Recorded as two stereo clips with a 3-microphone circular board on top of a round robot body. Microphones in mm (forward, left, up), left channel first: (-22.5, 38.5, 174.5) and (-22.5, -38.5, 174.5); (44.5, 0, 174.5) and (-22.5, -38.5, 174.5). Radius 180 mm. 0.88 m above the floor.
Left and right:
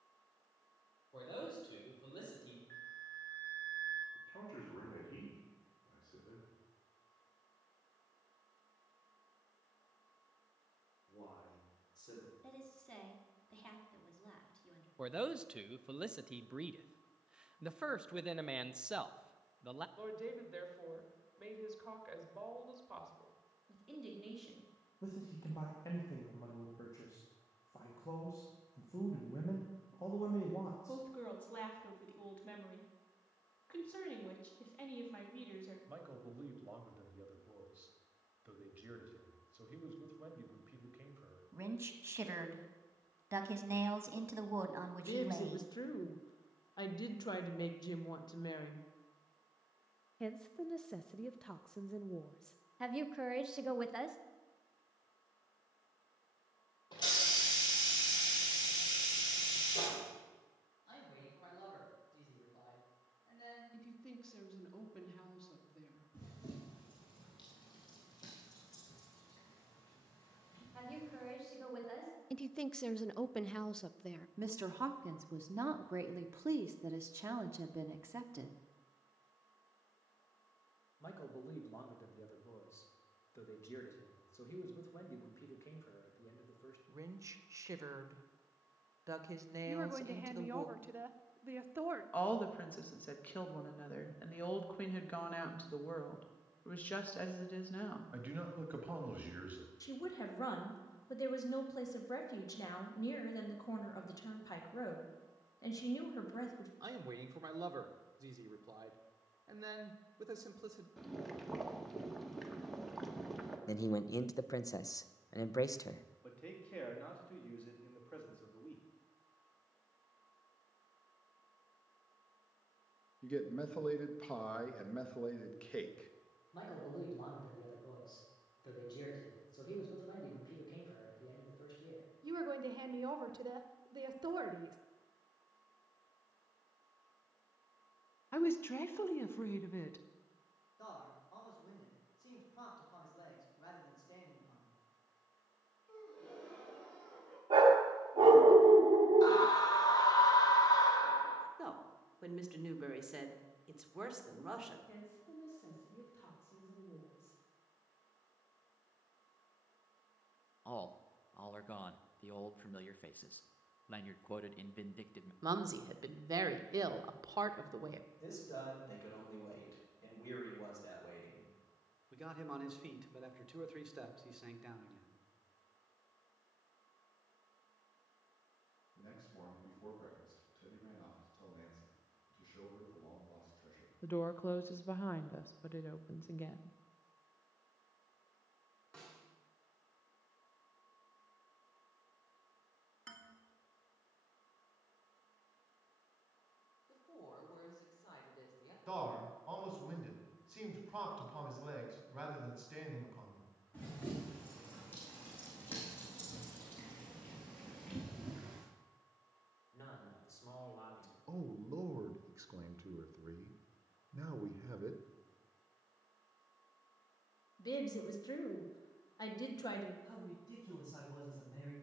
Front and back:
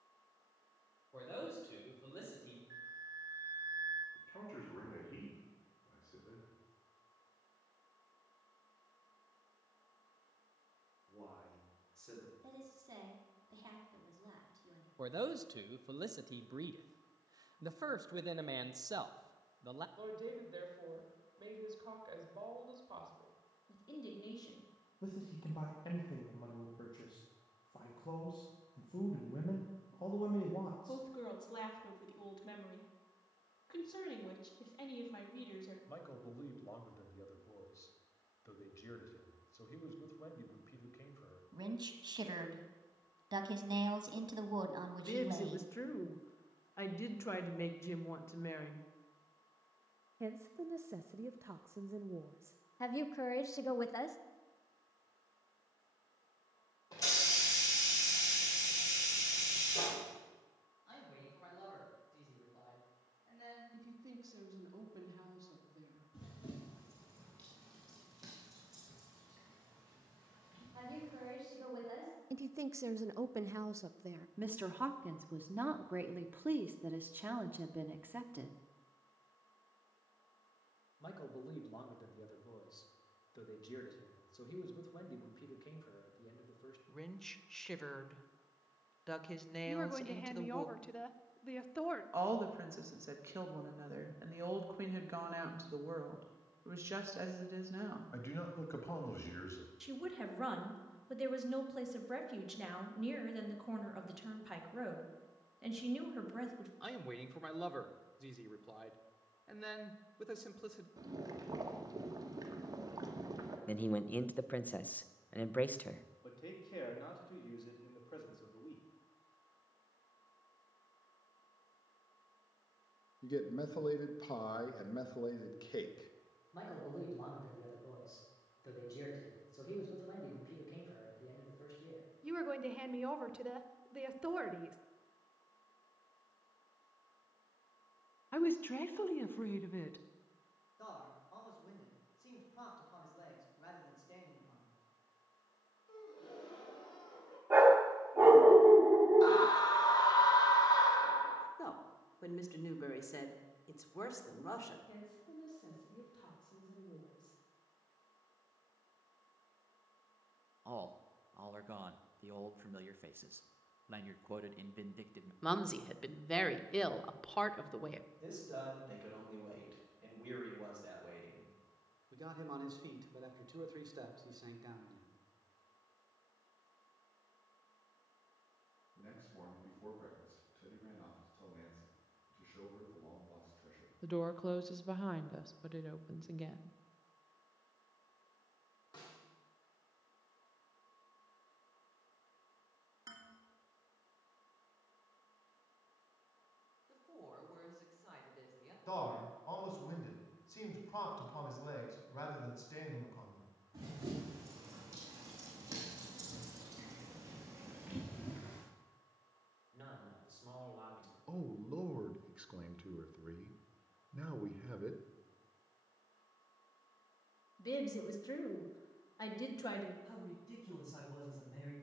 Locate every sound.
1.1 s a man speaking: 80° left, 4 m
2.7 s a flute: 155° left, 1.9 m
4.2 s a man speaking: 70° left, 2.5 m
11.1 s a man speaking: 110° left, 3.5 m
12.4 s a woman speaking: 165° left, 2.5 m
15.0 s a man speaking: 165° right, 0.6 m
20.0 s a woman speaking: 170° right, 2 m
23.7 s a woman speaking: straight ahead, 1.6 m
25.0 s a man speaking: 45° left, 1.3 m
30.9 s a woman speaking: 20° left, 2.5 m
35.9 s a man speaking: 20° right, 1.7 m
41.5 s a woman speaking: 145° right, 1.4 m
45.0 s a woman speaking: 80° left, 1.1 m
50.2 s a woman speaking: 170° left, 0.6 m
52.8 s a woman speaking: 10° right, 0.9 m
56.9 s a hiss: 70° left, 2.5 m
60.9 s a man speaking: 65° left, 6.5 m
63.7 s a woman speaking: 170° left, 2 m
66.1 s running footsteps: 25° left, 1.3 m; by 71.3 s 135° left, 5.5 m
70.7 s a woman speaking: straight behind, 4 m
72.3 s a woman speaking: 170° left, 0.6 m
74.4 s a woman speaking: 105° right, 0.8 m
81.0 s a man speaking: 40° left, 1.9 m
86.9 s a woman speaking: 55° right, 1.0 m
89.7 s a woman speaking: 40° right, 0.9 m
92.1 s a woman speaking: 155° left, 1.5 m
98.1 s a man speaking: 20° right, 1.7 m
99.8 s a woman speaking: 125° left, 2.0 m
106.8 s a man speaking: 55° right, 0.8 m
111.0 s boiling: straight behind, 1.4 m
113.7 s a man speaking: 90° left, 0.7 m
116.2 s a man speaking: 20° left, 2 m
123.2 s a man speaking: 15° left, 1.1 m
126.5 s a man speaking: 70° left, 3 m
132.2 s a woman speaking: 75° right, 0.8 m
138.3 s a woman speaking: 65° left, 1.0 m
140.8 s a man speaking: 60° left, 3.5 m
145.9 s a gasp: 15° left, 1.6 m
147.5 s a dog barking: 90° right, 0.6 m
149.2 s a scream: 55° left, 1.2 m
151.6 s a woman speaking: 10° right, 1.6 m
154.9 s a woman speaking: 35° left, 3.5 m
160.7 s a man speaking: 155° left, 0.7 m
165.4 s a woman speaking: 50° right, 0.7 m
168.2 s a man speaking: 135° left, 4.5 m
172.1 s a man speaking: 170° right, 1.5 m
178.9 s a man speaking: 100° left, 6 m
184.0 s a woman speaking: 110° left, 0.6 m
188.9 s a snare drum: 10° left, 3 m
193.1 s a man speaking: 170° left, 2.5 m
196.9 s a woman speaking: 120° left, 3.5 m
198.9 s a man speaking: 5° right, 3 m
203.7 s running footsteps: 155° left, 4 m; by 208.7 s 20° right, 1.0 m
209.7 s a man speaking: 140° left, 3.5 m
211.3 s a man speaking: 80° right, 1.0 m
217.6 s a woman speaking: 60° left, 1.6 m
220.0 s a man speaking: 55° left, 7 m